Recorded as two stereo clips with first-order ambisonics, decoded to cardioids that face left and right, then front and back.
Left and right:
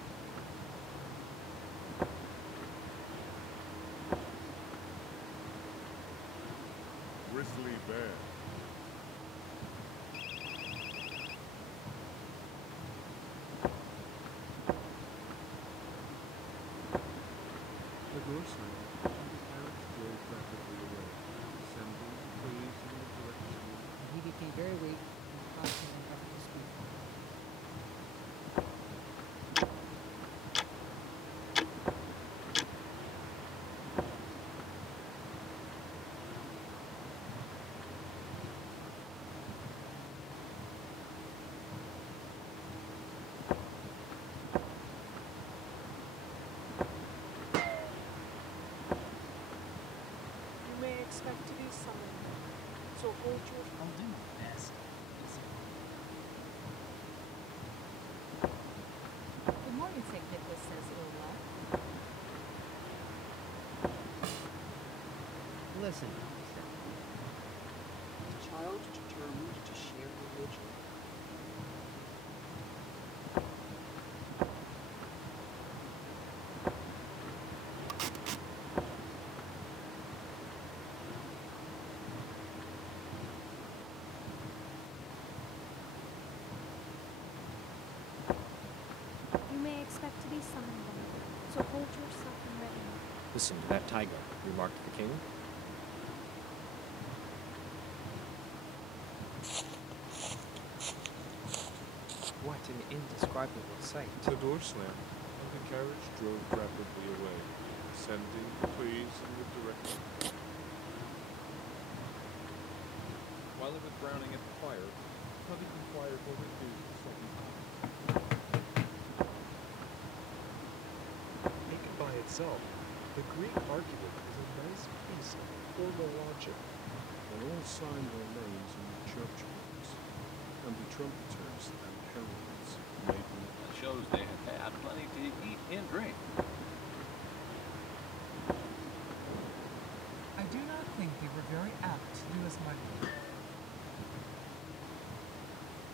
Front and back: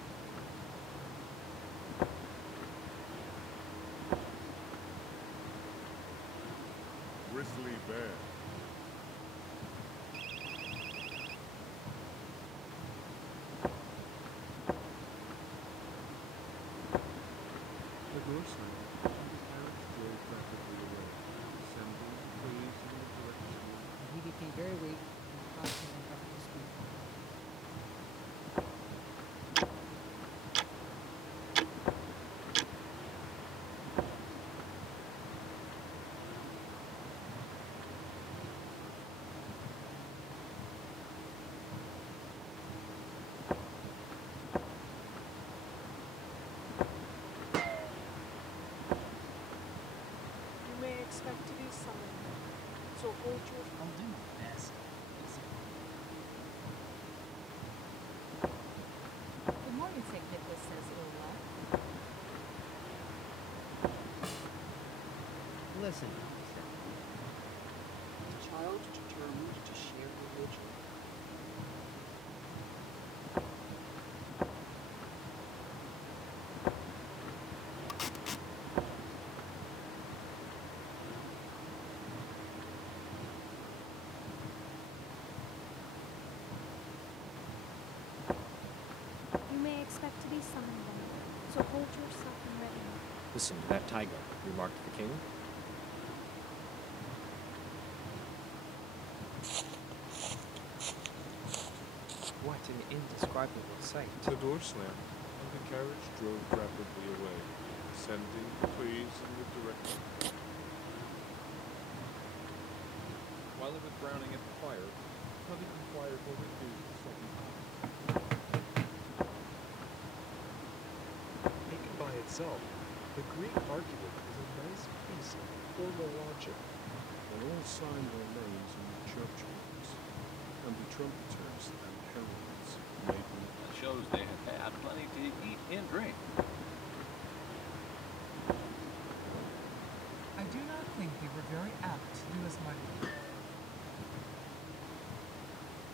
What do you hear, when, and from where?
7.2 s a man speaking: 80° left
10.1 s a siren: 130° left
18.1 s a man speaking: 160° right
24.0 s a man speaking: 100° right
25.6 s a snare drum: 95° right
29.6 s ticking: 155° left
47.5 s a gunshot: 125° right
50.6 s a woman speaking: 70° right
53.8 s a man speaking: 120° left
59.6 s a woman speaking: 135° right
64.2 s a snare drum: 90° right
65.7 s a man speaking: 50° right
68.3 s a woman speaking: 175° left
77.9 s tape being pulled: 65° right
89.5 s a woman speaking: 20° left
93.3 s a man speaking: 110° right
99.4 s footsteps: 165° left; by 102.3 s 115° right
102.4 s a man speaking: 170° right
104.3 s a man speaking: 55° right
109.8 s writing: 150° right
113.6 s a man speaking: 125° left
117.8 s knocking: 125° left
121.7 s a man speaking: 85° right
127.3 s a man speaking: 155° right
133.6 s a man speaking: 35° left
140.4 s a woman speaking: 110° right
143.0 s a gunshot: 75° left